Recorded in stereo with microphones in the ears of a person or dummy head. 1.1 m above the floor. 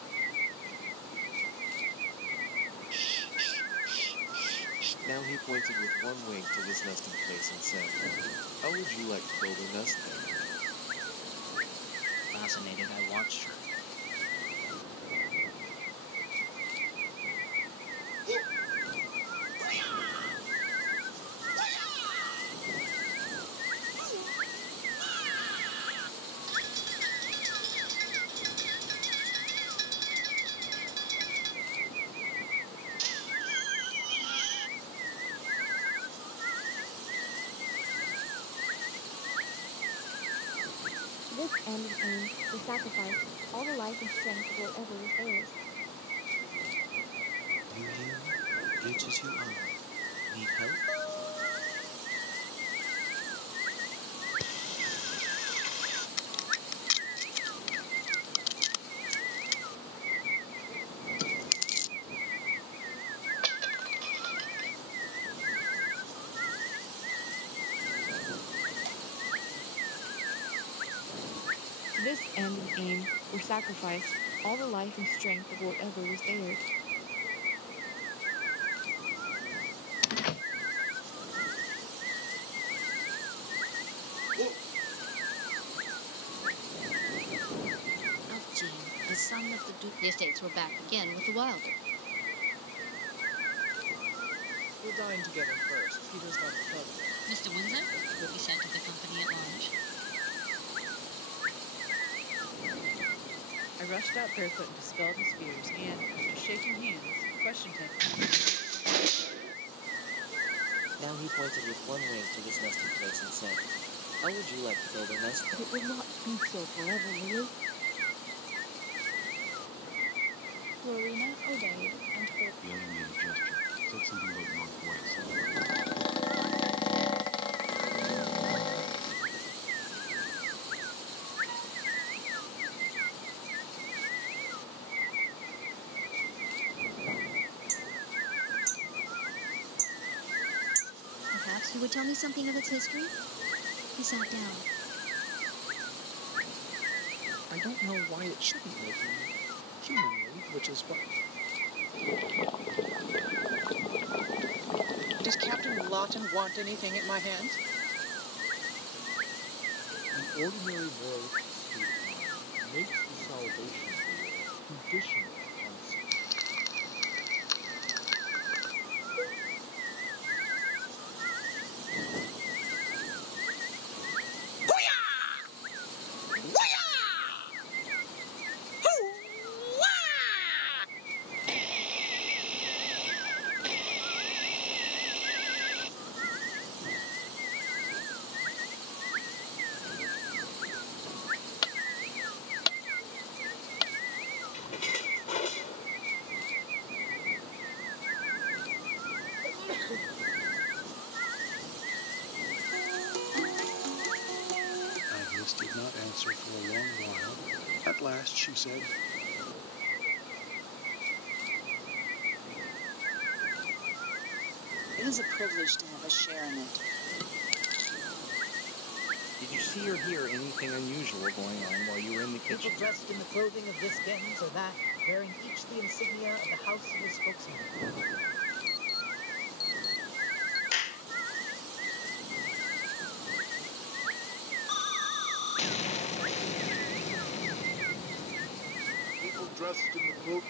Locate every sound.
2.9 s writing: 30° right (ahead or behind)
5.0 s a man speaking: 40° left (ahead or behind)
12.3 s a man speaking: 75° left (ahead or behind)
18.3 s a shout: 35° right (ahead or behind)
19.6 s a shout: 75° right (ahead or behind)
26.4 s a bird: 15° right (ahead or behind)
33.0 s a squeak: 70° right (ahead or behind)
41.3 s a woman speaking: 15° left (ahead or behind)
47.7 s a man speaking: 80° right
50.9 s a guitar: 25° left (ahead or behind)
54.4 s singing: 35° left (ahead or behind)
56.2 s a crack: 70° left (ahead or behind)
61.2 s chewing: 45° left (ahead or behind)
63.4 s breaking glass: 40° right (ahead or behind)
68.8 s dripping: 60° right (ahead or behind)
71.9 s a woman speaking: 40° left (ahead or behind)
80.0 s a door slam: 45° left (ahead or behind)
84.4 s a shout: 60° right (ahead or behind)
88.3 s a woman speaking: 60° right (ahead or behind)
90.0 s a woman speaking: 70° right (ahead or behind)
94.8 s a woman speaking: 35° right (ahead or behind)
97.3 s a woman speaking: 50° right (ahead or behind)
103.8 s a woman speaking: 40° left (ahead or behind)
108.0 s a splash: 40° right (ahead or behind)
111.0 s a man speaking: 25° right (ahead or behind)
115.5 s a woman speaking: centre (ahead or behind)
120.8 s a woman speaking: 40° right (ahead or behind)
122.6 s a man speaking: 10° left (ahead or behind)
125.6 s a zipper: 30° left (ahead or behind)
131.5 s a flute: 55° right (ahead or behind)
137.7 s hammering: 20° right (ahead or behind)
141.3 s a woman speaking: 75° right (ahead or behind)
147.5 s a man speaking: 40° right (ahead or behind)
150.0 s a flute: 60° left (ahead or behind)
151.9 s boiling: 35° left (ahead or behind)
155.2 s a woman speaking: 15° right (ahead or behind)
160.2 s a man speaking: 30° left (ahead or behind)
166.1 s frying: 20° left (ahead or behind)
169.2 s a cowbell: 5° right (ahead or behind)
174.7 s a shout: 50° left (ahead or behind)
181.4 s a blender: 5° right (ahead or behind)
191.6 s a clunk: 25° left (ahead or behind)
194.5 s a splash: 35° left (ahead or behind)
199.4 s a sneeze: 35° right (ahead or behind)
202.7 s a guitar: 70° right (ahead or behind)
205.1 s a man speaking: 85° left
215.0 s a woman speaking: 15° right (ahead or behind)
217.2 s chewing: 10° left (ahead or behind)
219.4 s a man speaking: 40° left (ahead or behind)
222.5 s a man speaking: 80° left
228.7 s an alarm: 25° left (ahead or behind)
230.7 s a clap: 45° left (ahead or behind)
234.7 s an explosion: 35° left (ahead or behind)
239.2 s a man speaking: 15° right (ahead or behind)